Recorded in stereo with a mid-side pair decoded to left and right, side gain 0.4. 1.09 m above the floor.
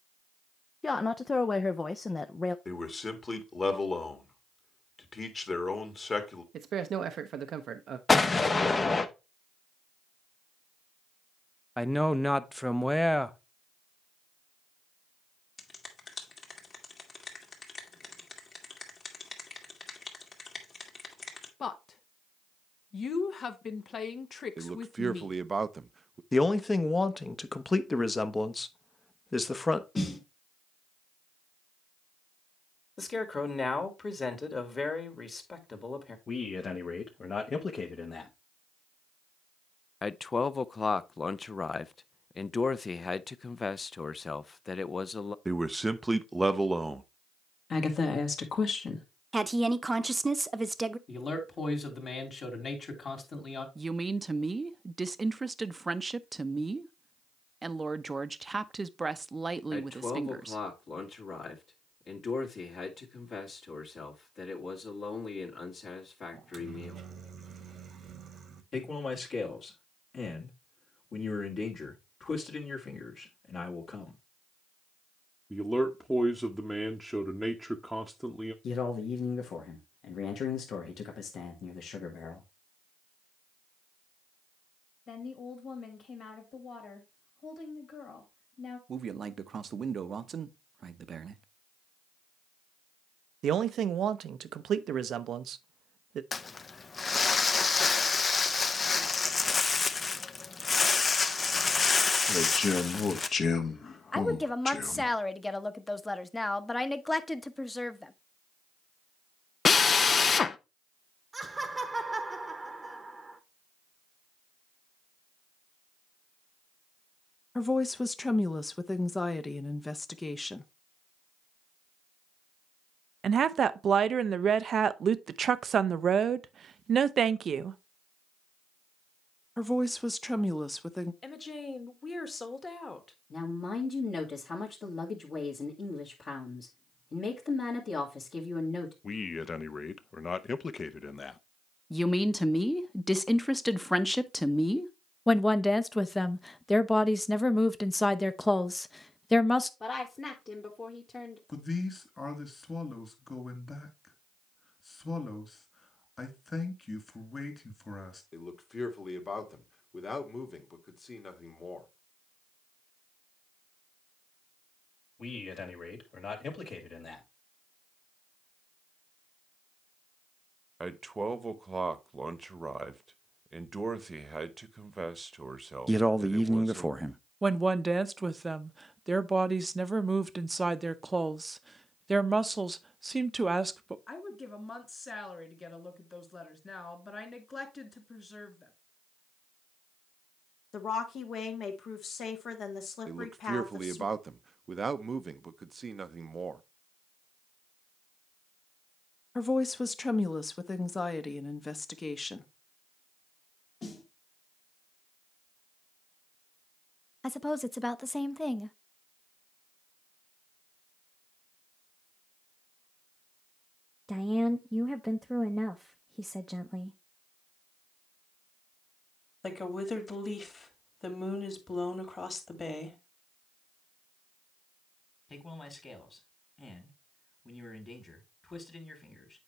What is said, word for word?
Yeah, not to throw away her voice in that rail. They were simply let alone to teach their own secular. It spares no effort for the comfort of. I know not from where. But you have been playing tricks with me. They look fearfully about them. The only thing wanting to complete the resemblance is the front. The Scarecrow now presented a very respectable appearance. We, at any rate, were not implicated in that. At twelve o'clock, lunch arrived, and Dorothy had to confess to herself that it was a... They were simply let alone. Agatha asked a question. Had he any consciousness of his deg... The alert poise of the man showed a nature constantly on... You mean to me? Disinterested friendship to me? And Lord George tapped his breast lightly At with his fingers. At twelve o'clock, lunch arrived, and Dorothy had to confess to herself that it was a lonely and unsatisfactory meal. Take one of my scales, and, when you are in danger, twist it in your fingers, and I will come. The alert poise of the man showed a nature constantly... He had all the evening before him, and re-entering the store, he took up his stand near the sugar barrel. Then the old woman came out of the water, holding the girl. Now... Move your leg across the window, Watson, cried the baronet. The only thing wanting to complete the resemblance... That... Oh, Jim, oh, Jim. I would give a month's Jim. salary to get a look at those letters now, but I neglected to preserve them. Her voice was tremulous with anxiety and investigation. And have that blighter in the red hat loot the trucks on the road? No, thank you. Her voice was tremulous with an... Emma Jane, we're sold out. Now mind you notice how much the luggage weighs in English pounds, and make the man at the office give you a note. We, at any rate, were not implicated in that. You mean to me? Disinterested friendship to me? When one danced with them, their bodies never moved inside their clothes. There must... But I snapped him before he turned... But these are the swallows going back. Swallows... I thank you for waiting for us. They looked fearfully about them, without moving, but could see nothing more. We, at any rate, were not implicated in that. At twelve o'clock, lunch arrived, and Dorothy had to confess to herself... He had all the evening before him. When one danced with them, their bodies never moved inside their clothes. Their muscles seemed to ask... I would give a month's salary to get a look at those letters now, but I neglected to preserve them. The rocky way may prove safer than the slippery path. They looked fearfully about them, without moving, but could see nothing more. Her voice was tremulous with anxiety and investigation. I suppose it's about the same thing. Diane, you have been through enough, he said gently. Like a withered leaf, the moon is blown across the bay. Take one of my scales, and, when you are in danger, twist it in your fingers,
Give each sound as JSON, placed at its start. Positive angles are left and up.
{"t": 0.8, "sound": "a woman speaking", "azimuth_deg": 30, "distance_m": 0.5}
{"t": 2.6, "sound": "a man speaking", "azimuth_deg": 40, "distance_m": 1.8}
{"t": 6.5, "sound": "a man speaking", "azimuth_deg": -65, "distance_m": 0.7}
{"t": 8.1, "sound": "an explosion", "azimuth_deg": 35, "distance_m": 0.8}
{"t": 11.8, "sound": "a man speaking", "azimuth_deg": 5, "distance_m": 0.6}
{"t": 15.6, "sound": "a finger snap", "azimuth_deg": 45, "distance_m": 1.9}
{"t": 21.6, "sound": "a woman speaking", "azimuth_deg": 55, "distance_m": 0.9}
{"t": 24.6, "sound": "a man speaking", "azimuth_deg": -35, "distance_m": 0.6}
{"t": 26.3, "sound": "a man speaking", "azimuth_deg": 25, "distance_m": 0.8}
{"t": 29.9, "sound": "a snare drum", "azimuth_deg": 30, "distance_m": 2.0}
{"t": 33.0, "sound": "a man speaking", "azimuth_deg": 40, "distance_m": 2.0}
{"t": 36.3, "sound": "a man speaking", "azimuth_deg": 50, "distance_m": 0.9}
{"t": 40.0, "sound": "a man speaking", "azimuth_deg": 35, "distance_m": 0.5}
{"t": 45.5, "sound": "a man speaking", "azimuth_deg": -15, "distance_m": 0.6}
{"t": 47.7, "sound": "a woman speaking", "azimuth_deg": 55, "distance_m": 1.7}
{"t": 49.3, "sound": "a woman speaking", "azimuth_deg": -20, "distance_m": 0.9}
{"t": 51.1, "sound": "a man speaking", "azimuth_deg": 55, "distance_m": 2.5}
{"t": 53.8, "sound": "a woman speaking", "azimuth_deg": -25, "distance_m": 0.7}
{"t": 59.7, "sound": "a man speaking", "azimuth_deg": 60, "distance_m": 2.0}
{"t": 66.3, "sound": "a microwave", "azimuth_deg": -60, "distance_m": 1.2}
{"t": 68.7, "sound": "a man speaking", "azimuth_deg": 55, "distance_m": 2.0}
{"t": 75.5, "sound": "a man speaking", "azimuth_deg": 0, "distance_m": 0.9}
{"t": 78.6, "sound": "a man speaking", "azimuth_deg": 70, "distance_m": 1.3}
{"t": 85.1, "sound": "a woman speaking", "azimuth_deg": 70, "distance_m": 2.5}
{"t": 88.9, "sound": "a man speaking", "azimuth_deg": -50, "distance_m": 0.8}
{"t": 93.4, "sound": "a man speaking", "azimuth_deg": -65, "distance_m": 0.7}
{"t": 96.3, "sound": "crumpling", "azimuth_deg": 40, "distance_m": 0.7}
{"t": 102.3, "sound": "a man speaking", "azimuth_deg": 55, "distance_m": 1.3}
{"t": 104.1, "sound": "a woman speaking", "azimuth_deg": 20, "distance_m": 0.9}
{"t": 109.7, "sound": "a drill", "azimuth_deg": 45, "distance_m": 0.6}
{"t": 111.3, "sound": "laughter", "azimuth_deg": -25, "distance_m": 1.0}
{"t": 117.5, "sound": "a woman speaking", "azimuth_deg": 20, "distance_m": 0.6}
{"t": 123.2, "sound": "a woman speaking", "azimuth_deg": -55, "distance_m": 0.5}
{"t": 129.6, "sound": "a woman speaking", "azimuth_deg": 10, "distance_m": 0.9}
{"t": 131.2, "sound": "a woman speaking", "azimuth_deg": 30, "distance_m": 1.6}
{"t": 133.3, "sound": "a woman speaking", "azimuth_deg": 50, "distance_m": 1.8}
{"t": 139.0, "sound": "a man speaking", "azimuth_deg": 40, "distance_m": 0.7}
{"t": 141.9, "sound": "a woman speaking", "azimuth_deg": 10, "distance_m": 0.9}
{"t": 145.3, "sound": "a woman speaking", "azimuth_deg": 20, "distance_m": 0.7}
{"t": 149.8, "sound": "a woman speaking", "azimuth_deg": 30, "distance_m": 1.5}
{"t": 151.5, "sound": "a man speaking", "azimuth_deg": 35, "distance_m": 2.5}
{"t": 158.3, "sound": "a man speaking", "azimuth_deg": 40, "distance_m": 1.7}
{"t": 165.2, "sound": "a man speaking", "azimuth_deg": 60, "distance_m": 2.5}
{"t": 170.8, "sound": "a man speaking", "azimuth_deg": -25, "distance_m": 1.1}
{"t": 175.9, "sound": "a man speaking", "azimuth_deg": -5, "distance_m": 0.6}
{"t": 177.4, "sound": "a woman speaking", "azimuth_deg": -20, "distance_m": 0.8}
{"t": 184.1, "sound": "a woman speaking", "azimuth_deg": 35, "distance_m": 2.5}
{"t": 190.7, "sound": "a woman speaking", "azimuth_deg": 65, "distance_m": 1.6}
{"t": 193.1, "sound": "a man speaking", "azimuth_deg": -40, "distance_m": 0.7}
{"t": 199.3, "sound": "a woman speaking", "azimuth_deg": 30, "distance_m": 1.0}
{"t": 203.8, "sound": "a snare drum", "azimuth_deg": 40, "distance_m": 1.7}
{"t": 207.2, "sound": "a woman speaking", "azimuth_deg": 15, "distance_m": 0.7}
{"t": 214.1, "sound": "a woman speaking", "azimuth_deg": 5, "distance_m": 0.7}
{"t": 219.4, "sound": "a woman speaking", "azimuth_deg": 35, "distance_m": 2.0}
{"t": 225.3, "sound": "a man speaking", "azimuth_deg": 35, "distance_m": 2.5}